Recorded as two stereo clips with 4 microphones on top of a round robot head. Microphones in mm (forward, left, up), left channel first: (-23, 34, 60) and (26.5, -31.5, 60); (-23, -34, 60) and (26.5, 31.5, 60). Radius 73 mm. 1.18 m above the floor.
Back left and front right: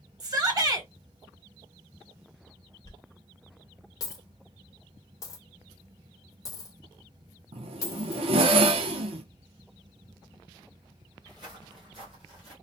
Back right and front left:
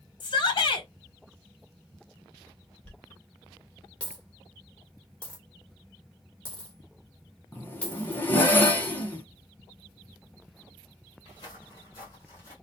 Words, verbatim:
Stop it!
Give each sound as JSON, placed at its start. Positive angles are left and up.
{"t": 0.2, "sound": "a shout", "azimuth_deg": -100, "distance_m": 1.3}
{"t": 2.9, "sound": "a dropped coin", "azimuth_deg": 160, "distance_m": 0.5}
{"t": 7.5, "sound": "a zipper", "azimuth_deg": -60, "distance_m": 0.6}
{"t": 11.2, "sound": "footsteps", "azimuth_deg": -95, "distance_m": 1.5}